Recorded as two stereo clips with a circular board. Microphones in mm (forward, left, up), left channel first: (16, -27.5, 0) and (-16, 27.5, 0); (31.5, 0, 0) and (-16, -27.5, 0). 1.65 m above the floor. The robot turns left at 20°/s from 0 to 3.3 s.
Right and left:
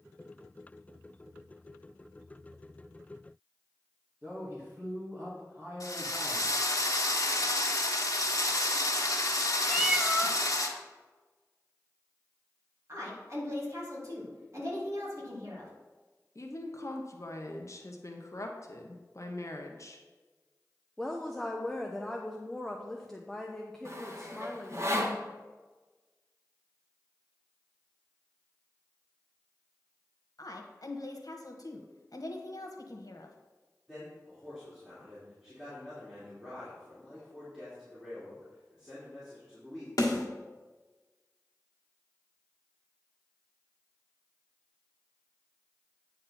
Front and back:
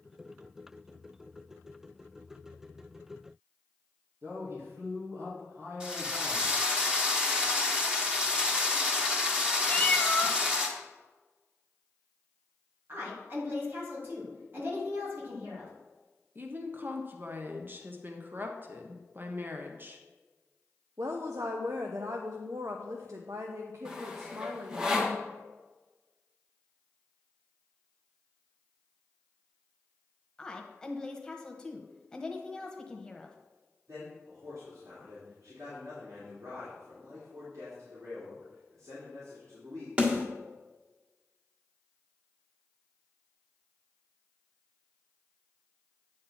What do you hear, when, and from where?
4.2 s a man speaking: 165° left, 2.5 m
5.8 s a drill: 80° right, 1.5 m
9.7 s a cat meowing: 50° left, 0.8 m
12.9 s a woman speaking: 160° left, 3 m
16.4 s a woman speaking: 100° right, 0.8 m
21.0 s a woman speaking: 145° right, 0.6 m
23.9 s sawing: 140° left, 1.0 m
30.4 s a woman speaking: 50° right, 1.3 m
33.9 s a man speaking: 160° right, 3 m
40.0 s a snare drum: 80° right, 1.5 m